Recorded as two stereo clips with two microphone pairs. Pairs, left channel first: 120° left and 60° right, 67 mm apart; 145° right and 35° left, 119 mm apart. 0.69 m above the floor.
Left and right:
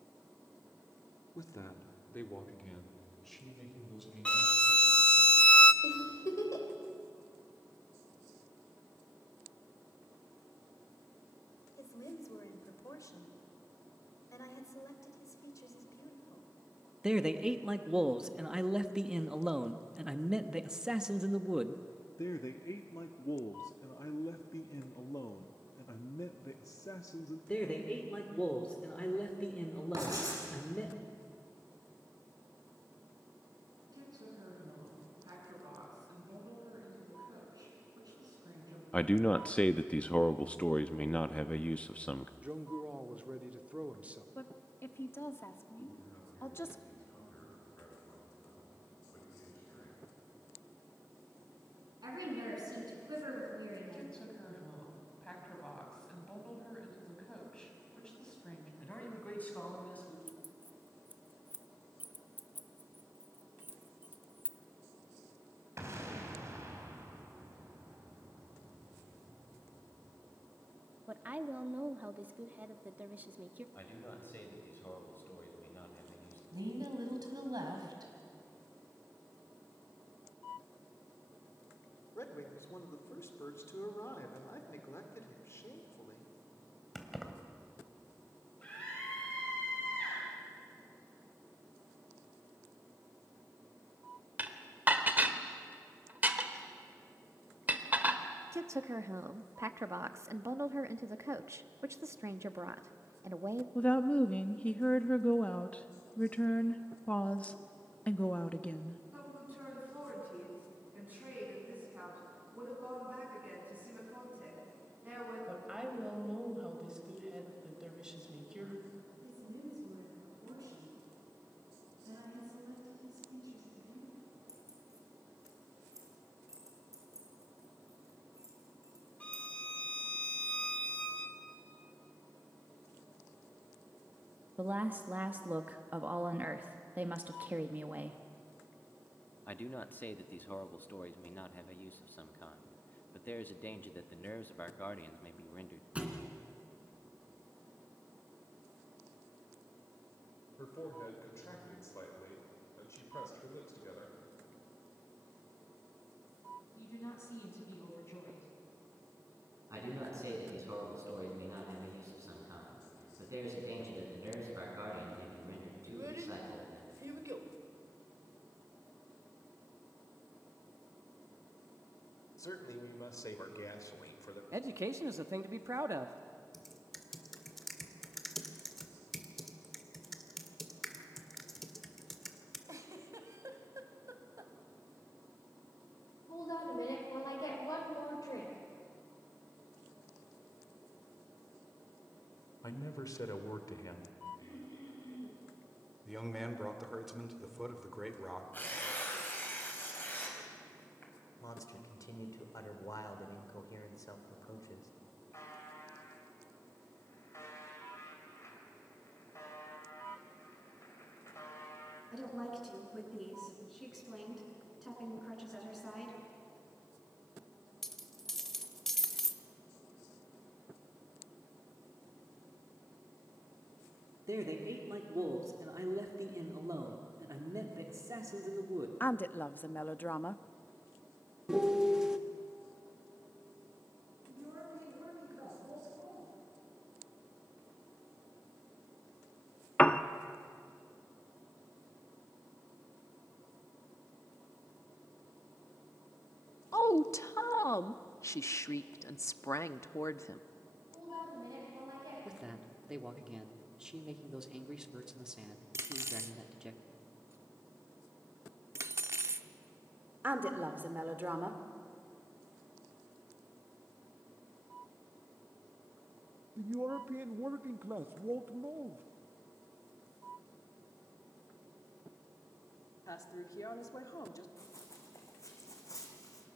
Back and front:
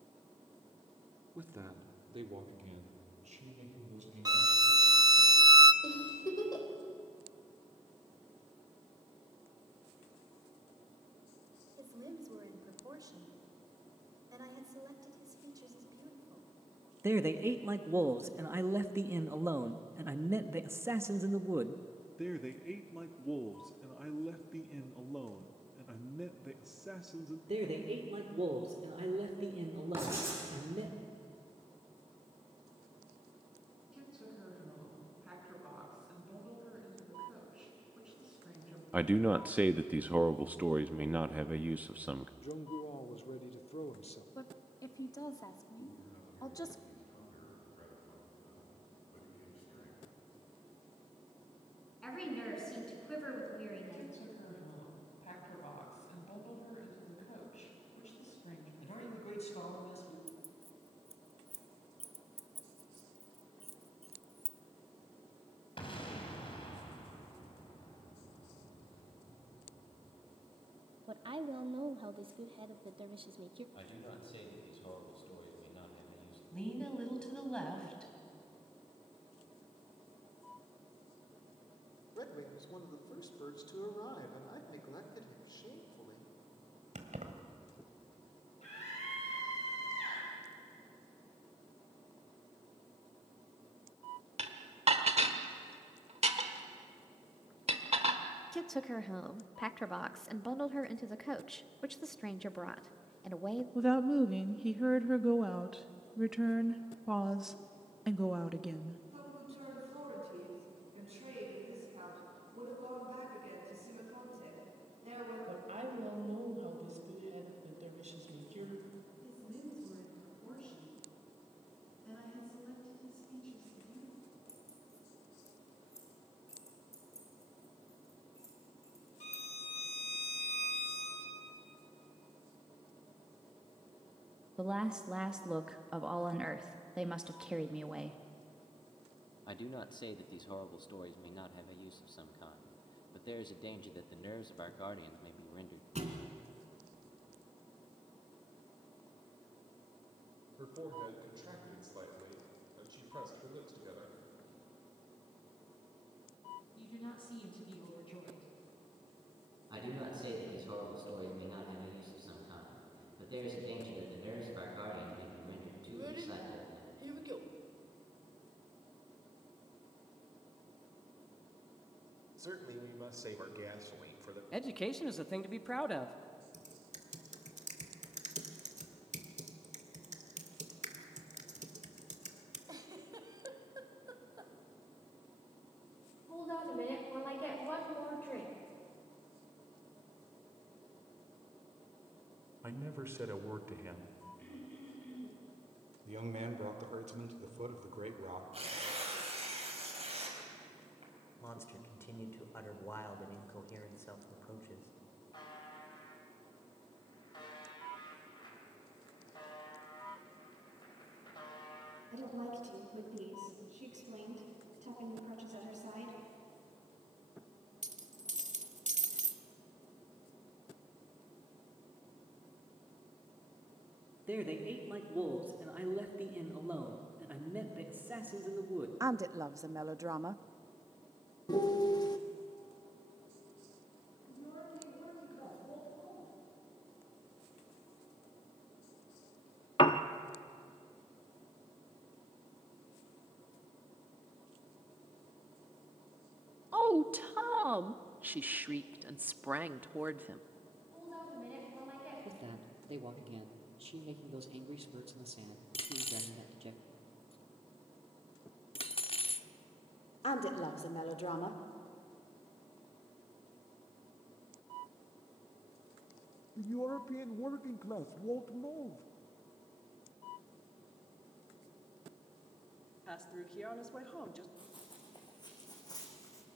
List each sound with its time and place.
1.4 s a man speaking: 110° left, 1.6 m; by 5.2 s 20° left, 5.5 m
4.2 s a violin: 60° left, 0.8 m
5.8 s a giggle: 160° left, 3 m
11.8 s a woman speaking: 90° left, 2.5 m
17.0 s a man speaking: 10° left, 0.9 m
22.2 s a man speaking: 120° left, 0.9 m
27.5 s a man speaking: 50° left, 1.8 m
29.9 s writing: 35° right, 9 m
33.9 s a woman speaking: 50° right, 9 m
38.9 s a man speaking: 85° left, 0.5 m
42.4 s a man speaking: 125° right, 1.3 m
44.4 s a woman speaking: 160° left, 1.4 m
45.8 s a man speaking: straight behind, 9.5 m
52.0 s a woman speaking: 60° right, 7 m
53.9 s a woman speaking: 160° right, 5.5 m
58.8 s a man speaking: 170° right, 5 m
60.3 s keys jangling: 5° left, 0.9 m
65.8 s an explosion: 105° right, 3.5 m
71.1 s a woman speaking: straight ahead, 0.9 m
73.8 s a man speaking: 175° left, 4.5 m
76.5 s a woman speaking: 65° right, 4.5 m
82.2 s a man speaking: 160° left, 2.5 m
87.0 s keys jangling: 35° left, 2 m
88.6 s a scream: 170° right, 6 m
94.4 s dishes clattering: 5° left, 1.5 m
98.5 s a woman speaking: 60° right, 0.9 m
103.8 s a woman speaking: 110° left, 0.9 m
109.1 s a woman speaking: 5° left, 7.5 m
115.5 s a woman speaking: 20° left, 4.5 m
119.2 s a woman speaking: 65° right, 9.5 m
124.5 s keys jangling: 85° right, 4.5 m
129.2 s a violin: 170° right, 2.5 m
134.6 s a woman speaking: 40° right, 1.0 m
139.5 s a man speaking: 175° left, 1.0 m
145.9 s a thud: 15° left, 3 m
150.6 s a man speaking: 80° left, 3.5 m
156.8 s a woman speaking: 170° left, 5.5 m
159.7 s a man speaking: 20° right, 7.5 m
165.8 s a child speaking: 20° right, 2.5 m
172.4 s a man speaking: 95° left, 2.5 m
174.5 s a man speaking: 60° right, 0.8 m
176.5 s typing on a keyboard: 35° left, 1.7 m
182.7 s a giggle: 25° right, 1.6 m
186.3 s a woman speaking: 140° left, 3 m
192.6 s a man speaking: 100° left, 2 m
194.4 s throat clearing: 145° left, 8 m
196.1 s a man speaking: 30° left, 1.9 m
198.5 s tearing paper: 60° left, 5 m
201.4 s a man speaking: 145° left, 2.5 m
205.3 s a buzzer: 165° left, 4 m
212.1 s a woman speaking: 30° left, 8 m
217.8 s a dropped coin: 40° left, 1.2 m
224.3 s a man speaking: 40° right, 2 m
229.0 s a woman speaking: 80° left, 0.6 m
231.5 s a piano: 135° right, 1.3 m
234.3 s a man speaking: 100° right, 8 m
239.8 s a piano: straight behind, 0.9 m
246.7 s a woman speaking: 100° left, 0.7 m
250.9 s a woman speaking: 45° right, 5 m
252.2 s a man speaking: 20° left, 2.0 m
255.7 s cutlery clinking: 105° right, 0.7 m
260.2 s a woman speaking: 115° right, 1.6 m
266.6 s a man speaking: 90° right, 0.7 m
273.1 s a woman speaking: 130° left, 1.9 m
274.6 s running footsteps: 165° left, 4 m; by 276.5 s 150° left, 3 m